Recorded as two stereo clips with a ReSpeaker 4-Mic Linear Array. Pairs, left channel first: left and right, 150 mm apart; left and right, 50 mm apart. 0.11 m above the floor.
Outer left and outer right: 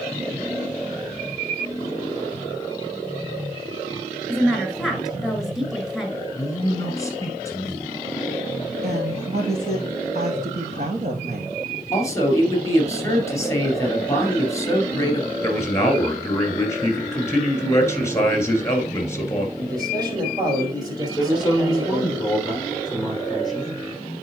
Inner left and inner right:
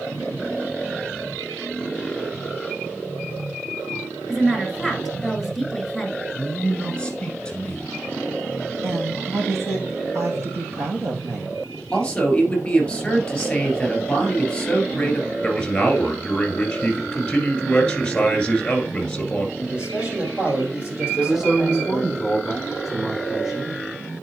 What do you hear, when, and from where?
4.3 s a woman speaking: 5° right (ahead or behind), 1.8 m
6.3 s a man speaking: 20° left (ahead or behind), 1.5 m
8.8 s a woman speaking: 65° right (ahead or behind), 3 m
11.9 s a man speaking: 20° left (ahead or behind), 2.5 m
15.4 s a man speaking: 15° left (ahead or behind), 1.8 m
19.6 s a man speaking: 25° right (ahead or behind), 4.5 m
21.2 s a man speaking: centre (ahead or behind), 4.5 m